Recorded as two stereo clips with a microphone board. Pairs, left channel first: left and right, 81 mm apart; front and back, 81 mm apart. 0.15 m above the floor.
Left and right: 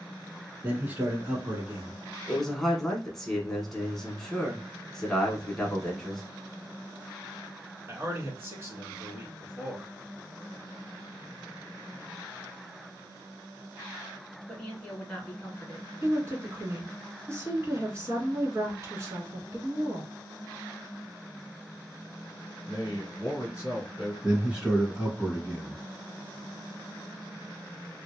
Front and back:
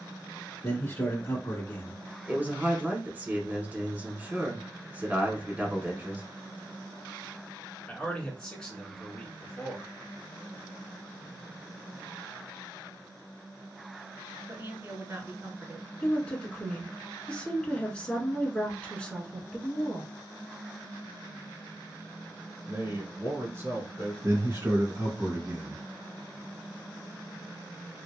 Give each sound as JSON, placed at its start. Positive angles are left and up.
{"t": 0.6, "sound": "a man speaking", "azimuth_deg": -35, "distance_m": 1.3}
{"t": 2.3, "sound": "a man speaking", "azimuth_deg": 165, "distance_m": 1.0}
{"t": 7.9, "sound": "a man speaking", "azimuth_deg": -65, "distance_m": 1.3}
{"t": 14.5, "sound": "a woman speaking", "azimuth_deg": 165, "distance_m": 1.7}
{"t": 16.0, "sound": "a woman speaking", "azimuth_deg": -65, "distance_m": 1.3}
{"t": 22.7, "sound": "a man speaking", "azimuth_deg": -155, "distance_m": 1.9}
{"t": 24.2, "sound": "a man speaking", "azimuth_deg": -165, "distance_m": 2.0}